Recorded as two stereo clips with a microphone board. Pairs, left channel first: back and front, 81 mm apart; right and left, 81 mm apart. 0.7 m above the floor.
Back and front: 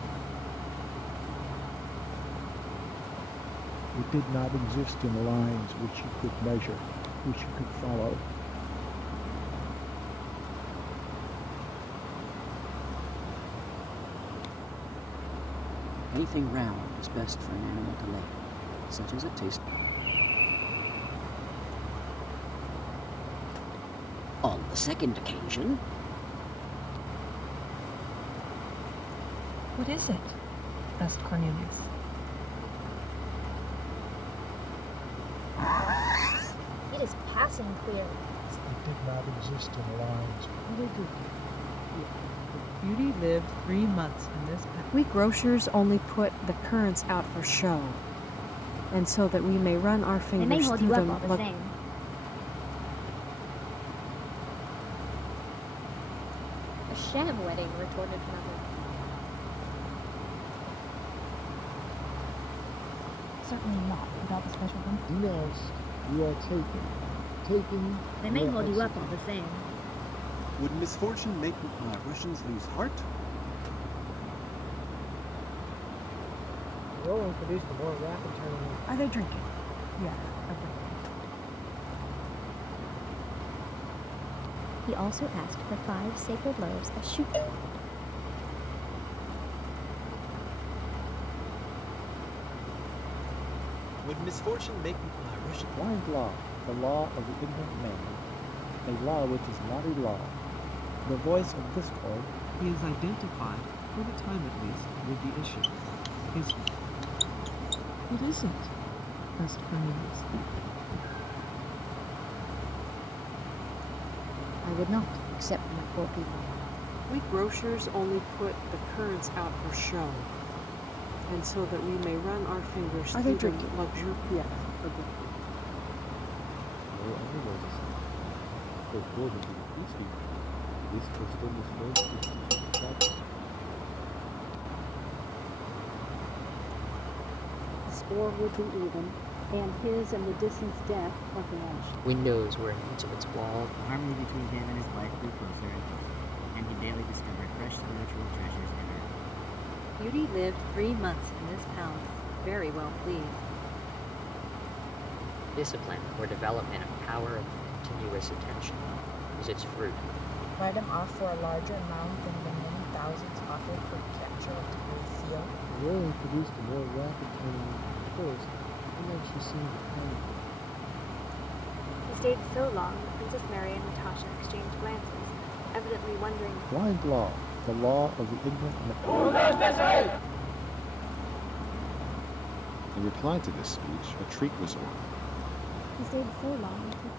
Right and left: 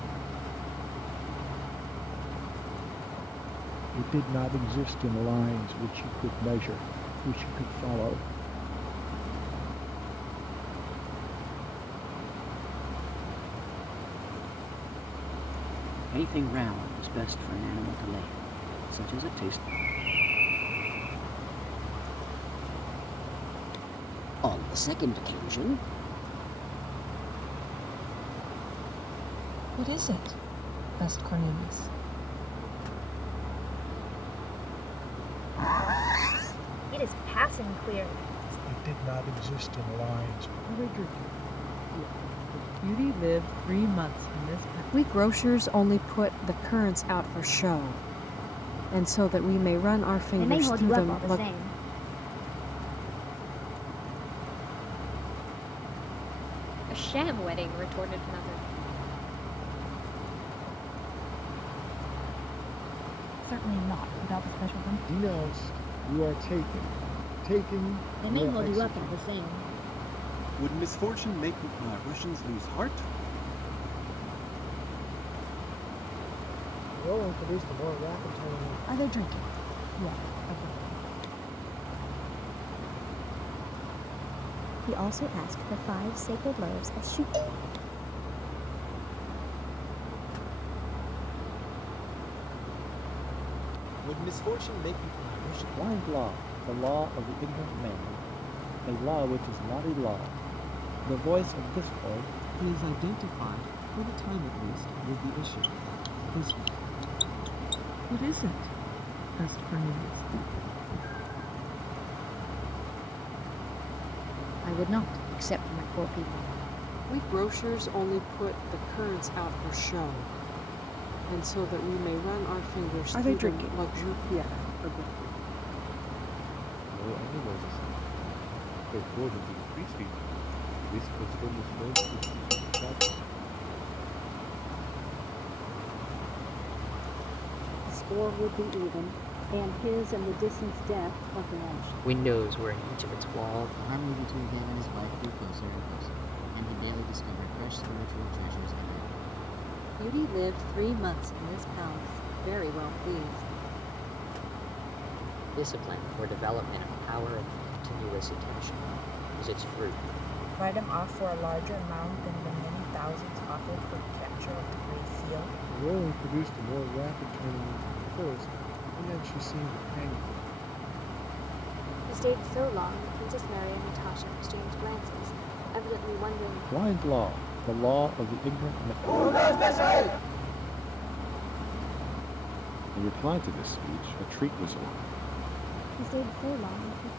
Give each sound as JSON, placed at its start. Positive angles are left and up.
{"t": 3.9, "sound": "a man speaking", "azimuth_deg": 140}
{"t": 16.1, "sound": "a man speaking", "azimuth_deg": 30}
{"t": 19.7, "sound": "a bird", "azimuth_deg": 160}
{"t": 24.4, "sound": "a man speaking", "azimuth_deg": -100}
{"t": 29.8, "sound": "a woman speaking", "azimuth_deg": 70}
{"t": 35.6, "sound": "a zipper", "azimuth_deg": -135}
{"t": 36.9, "sound": "a woman speaking", "azimuth_deg": -20}
{"t": 38.7, "sound": "a man speaking", "azimuth_deg": 0}
{"t": 40.7, "sound": "a woman speaking", "azimuth_deg": -165}
{"t": 42.8, "sound": "a woman speaking", "azimuth_deg": 60}
{"t": 44.9, "sound": "a woman speaking", "azimuth_deg": -130}
{"t": 50.4, "sound": "a woman speaking", "azimuth_deg": -125}
{"t": 56.9, "sound": "a woman speaking", "azimuth_deg": 10}
{"t": 63.4, "sound": "a woman speaking", "azimuth_deg": -160}
{"t": 65.1, "sound": "a man speaking", "azimuth_deg": -170}
{"t": 68.2, "sound": "a woman speaking", "azimuth_deg": 110}
{"t": 70.6, "sound": "a man speaking", "azimuth_deg": -140}
{"t": 77.0, "sound": "a man speaking", "azimuth_deg": -65}
{"t": 78.9, "sound": "a woman speaking", "azimuth_deg": -115}
{"t": 84.9, "sound": "a woman speaking", "azimuth_deg": 65}
{"t": 87.3, "sound": "a cowbell", "azimuth_deg": 110}
{"t": 94.0, "sound": "a man speaking", "azimuth_deg": -85}
{"t": 95.8, "sound": "a man speaking", "azimuth_deg": 140}
{"t": 102.6, "sound": "a man speaking", "azimuth_deg": 105}
{"t": 105.6, "sound": "a squeak", "azimuth_deg": -90}
{"t": 108.1, "sound": "a woman speaking", "azimuth_deg": 160}
{"t": 110.3, "sound": "a cat meowing", "azimuth_deg": -35}
{"t": 114.6, "sound": "a woman speaking", "azimuth_deg": -5}
{"t": 117.1, "sound": "a woman speaking", "azimuth_deg": -55}
{"t": 123.1, "sound": "a woman speaking", "azimuth_deg": 145}
{"t": 126.9, "sound": "a man speaking", "azimuth_deg": -170}
{"t": 131.9, "sound": "a bell", "azimuth_deg": -5}
{"t": 137.9, "sound": "a woman speaking", "azimuth_deg": 45}
{"t": 142.0, "sound": "a man speaking", "azimuth_deg": -20}
{"t": 143.8, "sound": "a man speaking", "azimuth_deg": 120}
{"t": 150.0, "sound": "a woman speaking", "azimuth_deg": 75}
{"t": 155.6, "sound": "a man speaking", "azimuth_deg": 80}
{"t": 160.6, "sound": "a woman speaking", "azimuth_deg": 145}
{"t": 165.7, "sound": "a man speaking", "azimuth_deg": 180}
{"t": 172.1, "sound": "a woman speaking", "azimuth_deg": 110}
{"t": 176.7, "sound": "a man speaking", "azimuth_deg": -20}
{"t": 179.0, "sound": "a shout", "azimuth_deg": -120}
{"t": 182.9, "sound": "a man speaking", "azimuth_deg": 70}
{"t": 186.0, "sound": "a woman speaking", "azimuth_deg": -130}